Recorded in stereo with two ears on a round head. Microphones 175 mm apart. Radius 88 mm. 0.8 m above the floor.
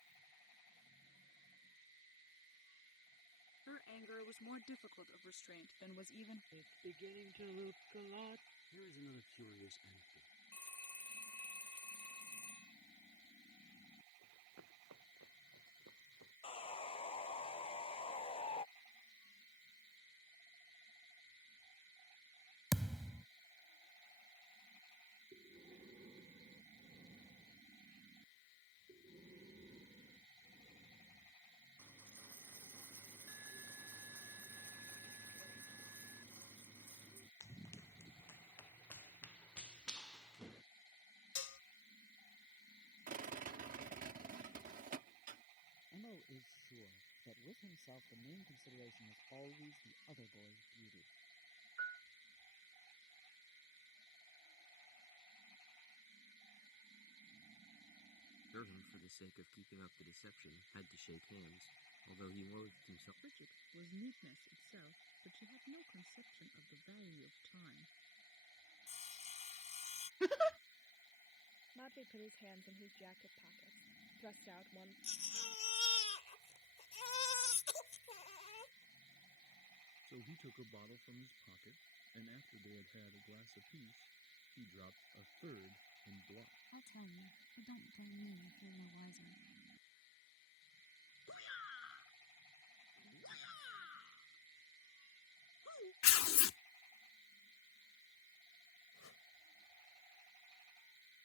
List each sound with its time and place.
3.7 s a woman speaking: 75° left (ahead or behind); by 6.4 s 30° left (ahead or behind)
6.5 s singing: 40° right (ahead or behind)
8.7 s a man speaking: 55° left (ahead or behind)
10.5 s a phone ringing: 10° left (ahead or behind)
14.2 s running footsteps: 80° right; by 16.3 s 75° right (ahead or behind)
16.4 s sawing: 30° left (ahead or behind)
22.7 s a thud: centre (ahead or behind)
25.3 s breathing: 25° right (ahead or behind)
31.8 s a dropped coin: 10° right (ahead or behind)
37.4 s running footsteps: 15° left (ahead or behind); by 40.6 s centre (ahead or behind)
41.4 s dishes clattering: 65° left (ahead or behind)
43.1 s a rattle: 40° right (ahead or behind)
45.9 s a man speaking: 20° left (ahead or behind)
51.8 s a piano: 60° right (ahead or behind)
58.5 s a man speaking: 60° left (ahead or behind)
63.2 s a woman speaking: 65° right (ahead or behind)
68.9 s sawing: 40° left (ahead or behind)
70.2 s a giggle: 5° left (ahead or behind)
71.8 s a woman speaking: 5° left (ahead or behind)
75.0 s a baby crying: 35° left (ahead or behind)
80.1 s a man speaking: 35° right (ahead or behind)
86.7 s a woman speaking: 55° left (ahead or behind)
91.3 s a shout: 75° left (ahead or behind)
96.0 s tearing paper: 75° left (ahead or behind)
98.9 s a whoosh: 75° left (ahead or behind)